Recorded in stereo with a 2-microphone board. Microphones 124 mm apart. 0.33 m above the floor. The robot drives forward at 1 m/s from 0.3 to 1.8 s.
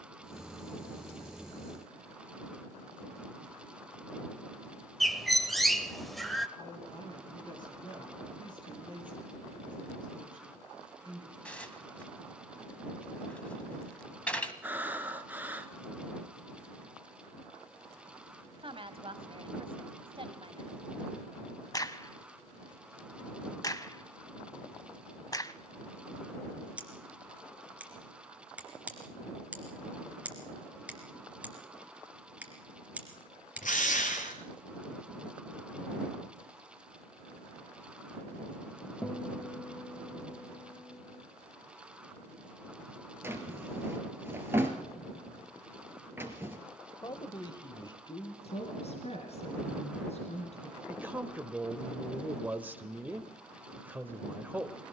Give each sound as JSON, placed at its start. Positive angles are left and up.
{"t": 5.0, "sound": "a bird", "side_deg": 0, "distance_m": 1.1}
{"t": 6.6, "sound": "a woman speaking", "side_deg": 35, "distance_m": 7.0}
{"t": 11.4, "sound": "dishes clattering", "side_deg": 10, "distance_m": 1.7}
{"t": 14.6, "sound": "breathing", "side_deg": -15, "distance_m": 1.4}
{"t": 18.6, "sound": "a woman speaking", "side_deg": -40, "distance_m": 1.7}
{"t": 21.7, "sound": "a crack", "side_deg": 25, "distance_m": 0.8}
{"t": 26.8, "sound": "scissors", "side_deg": -10, "distance_m": 2.5}
{"t": 33.6, "sound": "a drill", "side_deg": 80, "distance_m": 3.5}
{"t": 39.0, "sound": "a guitar", "side_deg": 10, "distance_m": 0.9}
{"t": 43.2, "sound": "a drawer", "side_deg": -15, "distance_m": 2.0}
{"t": 47.0, "sound": "a man speaking", "side_deg": 35, "distance_m": 1.3}
{"t": 48.4, "sound": "a woman speaking", "side_deg": 55, "distance_m": 4.0}
{"t": 50.9, "sound": "a man speaking", "side_deg": -15, "distance_m": 1.0}